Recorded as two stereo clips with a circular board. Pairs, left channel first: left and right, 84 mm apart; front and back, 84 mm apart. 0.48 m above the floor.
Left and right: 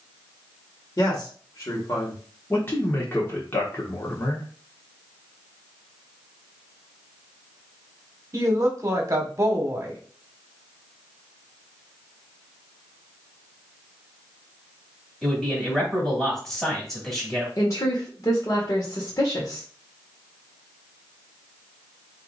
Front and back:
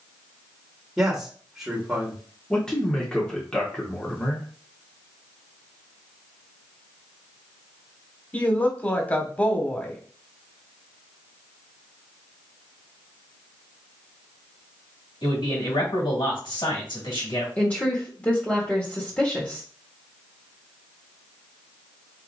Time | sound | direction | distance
1.0 | a man speaking | 100° left | 1.6 m
2.5 | a man speaking | 70° left | 1.2 m
8.3 | a woman speaking | 60° right | 1.3 m
15.2 | a man speaking | 5° left | 2.5 m
17.6 | a woman speaking | 65° left | 1.5 m